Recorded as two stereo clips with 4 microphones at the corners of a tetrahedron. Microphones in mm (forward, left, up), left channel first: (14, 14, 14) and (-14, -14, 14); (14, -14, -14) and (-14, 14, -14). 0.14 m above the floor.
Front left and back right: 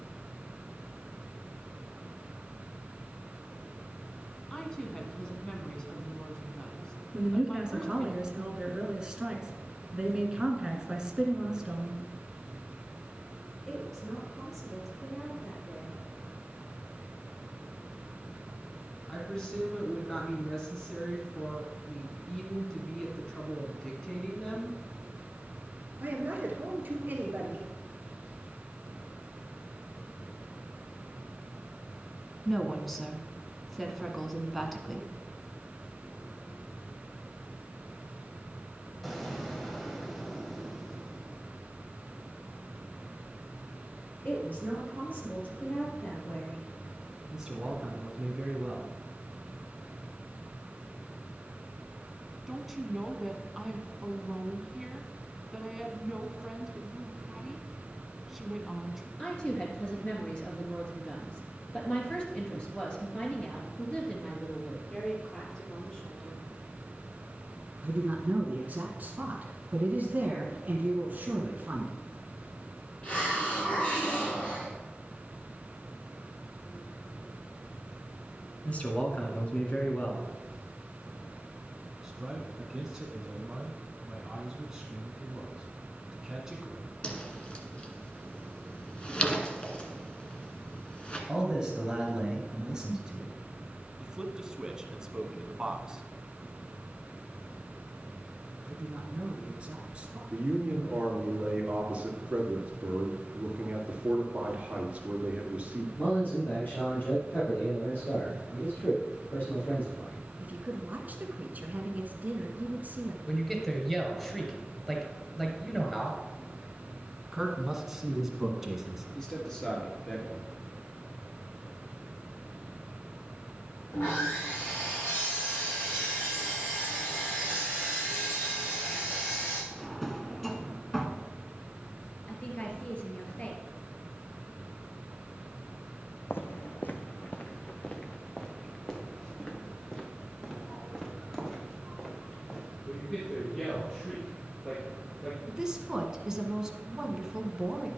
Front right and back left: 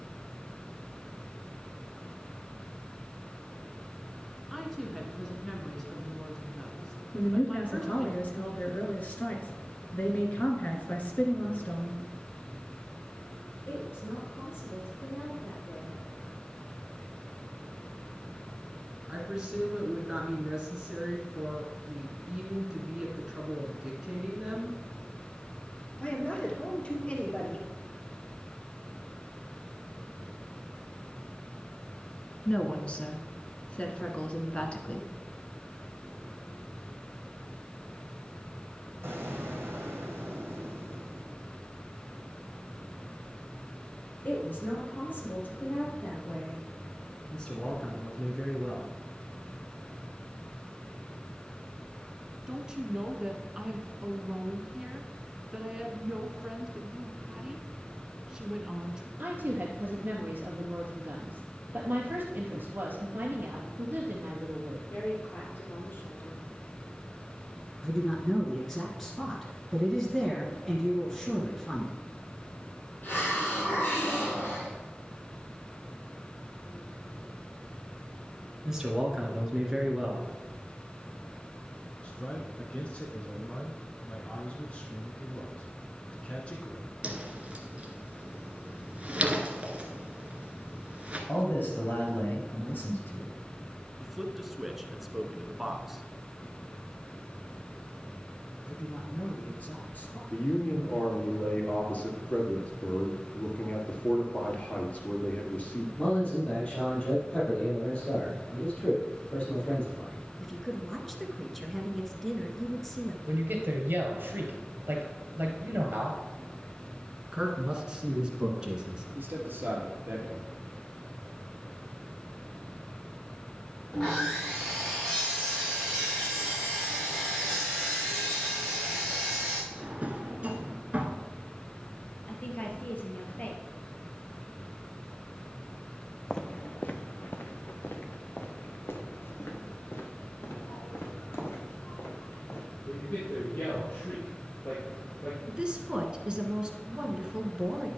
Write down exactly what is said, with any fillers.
I too had pleasant memories of the northern night. When the Newcastle colliers held their earliest strikes, they made compacts by spitting on a stone. It was not possible to clean out that day. I presume it would not be necessary for the even to be at the trouble of dictating them. I am not at home to anybody. No one, sir, said Freckles emphatically. It was not possible to get out that way. Mister Waldheim loved me very well. Don't you know that I'm alone here? That I have no friends but you and Patty? She went on. I too had pleasant memories of the northern guns, but my first interest was in finding out who lived in my little village. Harry clapped him on the shoulder. I do not know the exact spot, but it is there, and you will surely find it. Mister Walcott knows me very well. Strike against it in the mud, my eyes would stream to what? To catch a glimpse. All this the lad lay and listened to it. He flipped a switch and spoke into the box. I do not know the exact spot. The Union army lay opposite Fredericksburg, looking at the fortified heights where they had received. Mullins and Bagshaw enjoyed Pepperly and their star. It is true, personal friends of mine. If you could watch the creature having its dinner, you would see it. When you get there, yell, shriek, like, like you know how. Kirk must see this book, Jason. He stepped aside. That one. This foot is the most wonderful boring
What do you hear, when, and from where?
4.5 s a woman speaking: 15° left, 1.5 m
7.1 s a woman speaking: 70° right, 1.6 m
13.7 s a woman speaking: 30° right, 3.5 m
19.1 s a woman speaking: 90° left, 1.5 m
26.0 s a man speaking: 105° right, 2.5 m
32.5 s a woman speaking: 40° right, 1.3 m
39.0 s an explosion: 130° left, 2.5 m
44.2 s a woman speaking: straight ahead, 4 m
47.3 s a man speaking: 85° right, 1.2 m
52.5 s a woman speaking: 150° left, 1.0 m
59.2 s a woman speaking: 100° left, 3 m
64.9 s a woman speaking: 25° right, 4 m
67.8 s a woman speaking: 130° right, 1.4 m
73.0 s a hiss: 5° right, 4.5 m
78.7 s a man speaking: 65° left, 1.8 m
82.0 s a man speaking: 65° right, 1.3 m
87.0 s a whoosh: 95° left, 1.6 m
91.3 s a man speaking: 65° right, 3 m
94.0 s a man speaking: 155° right, 1.0 m
98.7 s a woman speaking: 80° right, 1.9 m
100.3 s a man speaking: 85° right, 2 m
106.0 s a man speaking: 15° left, 3.5 m
110.4 s a woman speaking: 130° right, 1.5 m
113.3 s a man speaking: 125° left, 2.5 m
117.3 s a man speaking: 155° left, 1.6 m
119.2 s a man speaking: 110° left, 3 m
123.9 s sawing: 20° left, 5 m
129.7 s a drawer: 125° left, 1.0 m
132.3 s a woman speaking: 5° right, 2 m
136.3 s footsteps: 25° left, 0.6 m; by 142.7 s 35° right, 4 m
142.8 s a man speaking: 25° right, 3.5 m
145.5 s a woman speaking: 170° left, 1.3 m